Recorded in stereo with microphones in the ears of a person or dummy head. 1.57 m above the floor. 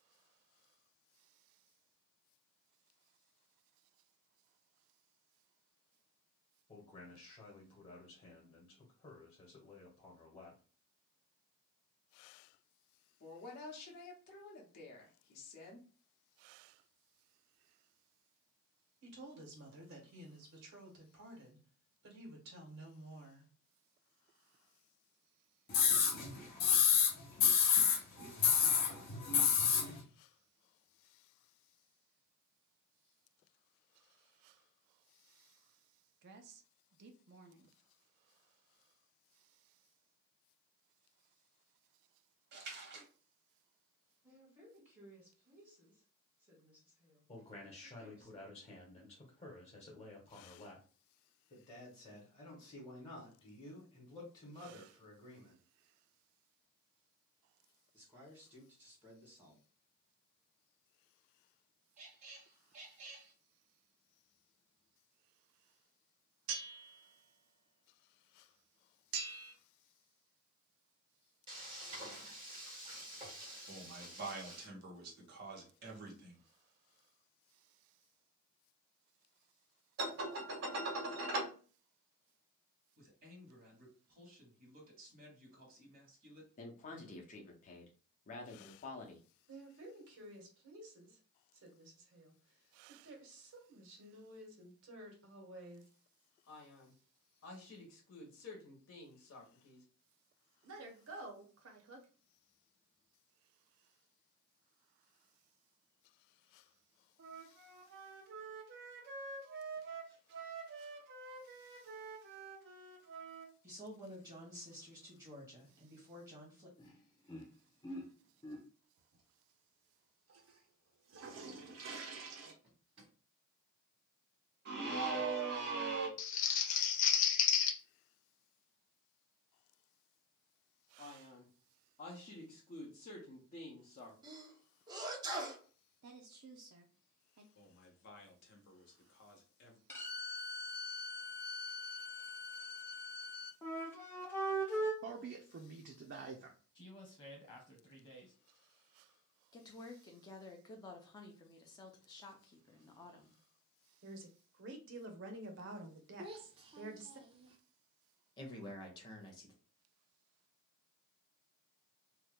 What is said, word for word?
Old Grannis shyly put out his hand and took hers as it lay upon her lap. Well, what else should I have thrown it there? He said. He told his mother that he and his betrothed had parted, but he would tell no more. Dress, deep mourning. They are very curious places, said Missus Hale. Old Grannis shyly put out his hand and took hers as it lay upon her lap. But Dad said, I don't see why not, do you? And looked to Mother for agreement. The squire stooped to spread the salt. Oh, my vile temper was the cause of everything. With anger and repulsion, he looked at Smerdyukov's emasculate... Then quantity of treatment paid, rather than quality. They are very curious places, said Missus Hale. But there is so much noise and dirt always. I, um, I should exclude certain things, Socrates. Let her go, cried Hook. He sold one of John's sisters to Georgia, and before John fled... Ion, I should exclude certain things, sir. That is true, sir. And oh, my vile temper was the cause of everything. Far be it from me to deny them. She was fed after three days. Get to work and gather a good lot of honey for me to sell to the shopkeeper in the autumn. There is a great deal of running about on the decks. They are dis- Everywhere I turn, I see the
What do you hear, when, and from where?
6.7 s a man speaking: 30° left (ahead or behind), 1.1 m
13.2 s a woman speaking: 65° left (ahead or behind), 1.0 m
19.0 s a woman speaking: 70° right (ahead or behind), 1.3 m
25.7 s a scream: 50° left (ahead or behind), 1.0 m
36.2 s a woman speaking: 60° right (ahead or behind), 0.7 m
42.5 s a splash: 60° right (ahead or behind), 1.3 m
44.2 s a woman speaking: 25° right (ahead or behind), 1.6 m
47.3 s a man speaking: 35° left (ahead or behind), 1.0 m
51.5 s a man speaking: 20° left (ahead or behind), 1.0 m
57.9 s a man speaking: 15° right (ahead or behind), 1.6 m
62.0 s a squeak: 40° right (ahead or behind), 1.1 m
66.5 s a bell: 70° right (ahead or behind), 0.7 m
71.5 s frying: 25° right (ahead or behind), 1.4 m
73.7 s a man speaking: 60° right (ahead or behind), 1.3 m
80.0 s dishes clattering: 65° right (ahead or behind), 1.3 m
83.0 s a man speaking: 50° right (ahead or behind), 1.4 m
86.6 s a man speaking: 40° left (ahead or behind), 0.7 m
89.5 s a woman speaking: 70° right (ahead or behind), 1.3 m
96.5 s a man speaking: 70° left (ahead or behind), 1.0 m
100.6 s a woman speaking: 80° right, 1.2 m
107.2 s a flute: 60° right (ahead or behind), 0.8 m
113.6 s a woman speaking: 20° right (ahead or behind), 1.7 m
116.8 s laughter: 20° left (ahead or behind), 1.0 m
119.0 s a toilet flushing: 70° right (ahead or behind), 0.6 m
122.6 s a drawer: 30° right (ahead or behind), 1.7 m
124.7 s a scream: 60° right (ahead or behind), 1.3 m
126.2 s crumpling: 50° left (ahead or behind), 0.8 m
131.0 s a man speaking: 35° left (ahead or behind), 0.7 m
134.2 s a sneeze: 25° right (ahead or behind), 1.2 m
136.0 s a woman speaking: 80° right, 0.6 m
137.6 s a man speaking: 60° left (ahead or behind), 0.9 m
139.9 s a violin: 15° left (ahead or behind), 0.9 m
143.6 s a flute: 15° left (ahead or behind), 0.7 m
145.0 s a man speaking: 55° right (ahead or behind), 0.5 m
146.8 s a woman speaking: 25° left (ahead or behind), 1.2 m
149.5 s a woman speaking: 20° left (ahead or behind), 0.6 m
154.0 s a woman speaking: 60° right (ahead or behind), 0.7 m
156.2 s a child speaking: 25° right (ahead or behind), 0.6 m
158.4 s a man speaking: 30° left (ahead or behind), 1.1 m